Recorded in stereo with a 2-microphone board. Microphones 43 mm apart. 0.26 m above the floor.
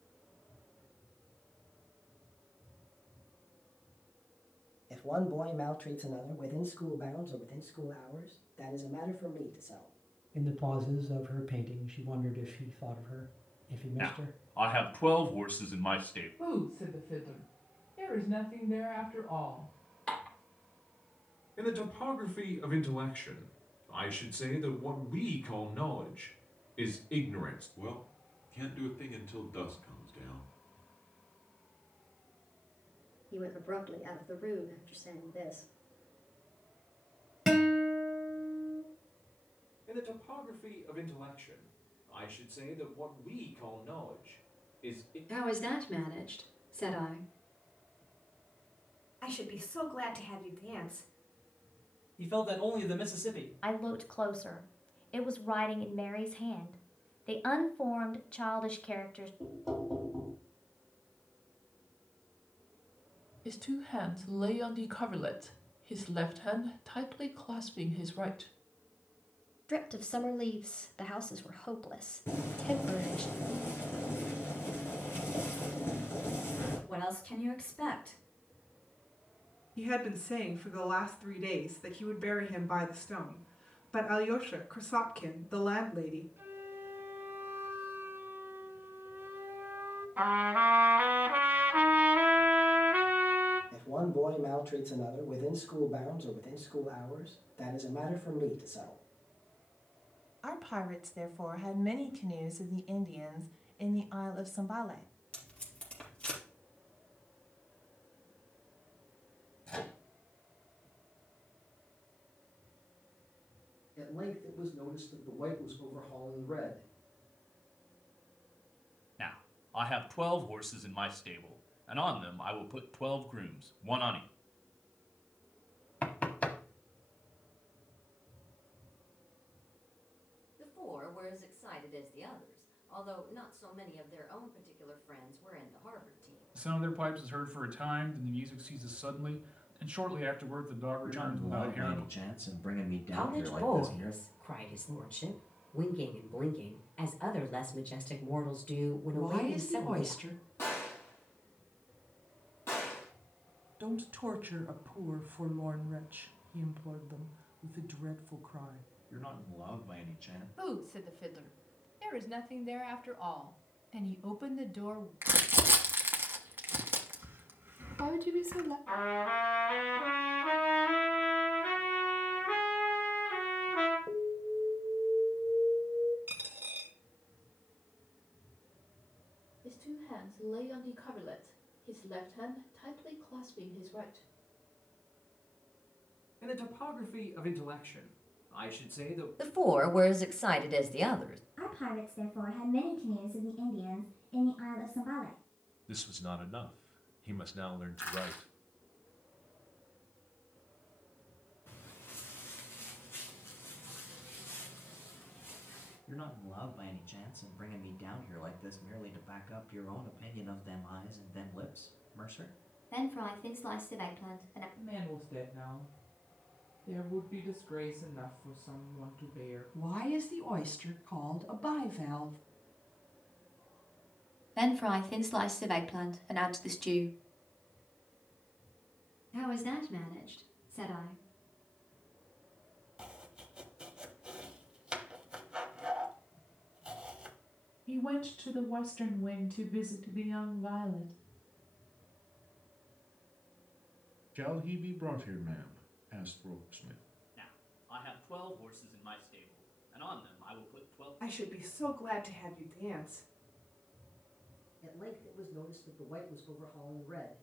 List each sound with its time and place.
4.9 s a man speaking: centre (ahead or behind), 1.4 m; by 9.9 s 80° left, 6.5 m
10.3 s a man speaking: 10° right (ahead or behind), 1.8 m
14.0 s a man speaking: 40° left (ahead or behind), 1.7 m
16.4 s a woman speaking: 40° left (ahead or behind), 4.5 m
20.1 s dishes clattering: 20° left (ahead or behind), 3.5 m
21.6 s a man speaking: 40° left (ahead or behind), 4.5 m
27.8 s a man speaking: 75° left (ahead or behind), 5.5 m
33.3 s a woman speaking: 60° left (ahead or behind), 4 m
37.5 s a guitar: centre (ahead or behind), 2.5 m
39.9 s a man speaking: 55° left (ahead or behind), 6.5 m
45.3 s a woman speaking: 30° left (ahead or behind), 4.5 m
49.2 s a woman speaking: 35° left (ahead or behind), 3.5 m
52.2 s a man speaking: 65° left (ahead or behind), 5.5 m
53.6 s a woman speaking: 25° left (ahead or behind), 1.2 m
59.4 s knocking: 10° left (ahead or behind), 1.5 m
63.5 s a woman speaking: 10° left (ahead or behind), 1.3 m
69.7 s a woman speaking: 25° left (ahead or behind), 1.0 m
72.3 s boiling: 75° left (ahead or behind), 3 m
76.9 s a woman speaking: 45° left (ahead or behind), 5 m
79.8 s a woman speaking: 25° left (ahead or behind), 3.5 m
86.4 s a flute: 65° right (ahead or behind), 1.1 m
90.2 s a trumpet: 45° right (ahead or behind), 1.2 m
93.7 s a man speaking: 65° left (ahead or behind), 5.5 m
100.4 s a woman speaking: centre (ahead or behind), 1.3 m
105.3 s tape being pulled: 30° left (ahead or behind), 3.5 m
109.7 s a microwave: 30° left (ahead or behind), 3 m
114.0 s a man speaking: 75° left (ahead or behind), 6 m
119.2 s a man speaking: 5° left (ahead or behind), 1.2 m
126.0 s knocking: 35° left (ahead or behind), 1.0 m
130.6 s a woman speaking: 65° left (ahead or behind), 6 m
136.6 s a man speaking: 25° right (ahead or behind), 1.6 m
141.0 s a man speaking: 75° left (ahead or behind), 4 m
143.1 s a woman speaking: 40° left (ahead or behind), 4 m
149.1 s a woman speaking: 25° left (ahead or behind), 2.5 m
150.6 s a gunshot: 70° left (ahead or behind), 7 m
153.8 s a woman speaking: 45° right (ahead or behind), 1.4 m
159.1 s a man speaking: 15° left (ahead or behind), 3 m
160.6 s a woman speaking: centre (ahead or behind), 1.3 m
165.2 s crumpling: 55° right (ahead or behind), 1.3 m
168.9 s a trumpet: 40° left (ahead or behind), 6 m
174.1 s an alarm: 5° left (ahead or behind), 1.6 m
176.3 s a dropped coin: 50° right (ahead or behind), 1.8 m
179.6 s a woman speaking: 70° left (ahead or behind), 7.5 m
186.4 s a man speaking: 60° left (ahead or behind), 2.5 m
189.4 s a woman speaking: 15° left (ahead or behind), 1.2 m
191.6 s a woman speaking: 25° left (ahead or behind), 3.5 m
195.9 s a man speaking: centre (ahead or behind), 0.9 m
198.0 s crushing: 60° left (ahead or behind), 3 m
201.7 s footsteps: 55° left (ahead or behind), 1.8 m; by 206.0 s 65° left (ahead or behind), 4.5 m
206.1 s a man speaking: 65° left (ahead or behind), 2.5 m
212.9 s a woman speaking: 60° left (ahead or behind), 1.8 m
214.8 s a woman speaking: 65° left (ahead or behind), 2.5 m
219.7 s a woman speaking: 30° left (ahead or behind), 2.5 m
224.6 s a woman speaking: 10° left (ahead or behind), 1.6 m
229.3 s a woman speaking: 50° left (ahead or behind), 2.5 m
233.0 s chopping: 20° right (ahead or behind), 1.0 m
237.9 s a woman speaking: 40° left (ahead or behind), 2 m
244.3 s a man speaking: 40° right (ahead or behind), 1.7 m
247.4 s a man speaking: 60° left (ahead or behind), 3.5 m
251.2 s a woman speaking: 60° left (ahead or behind), 6 m
254.8 s a man speaking: 65° left (ahead or behind), 3 m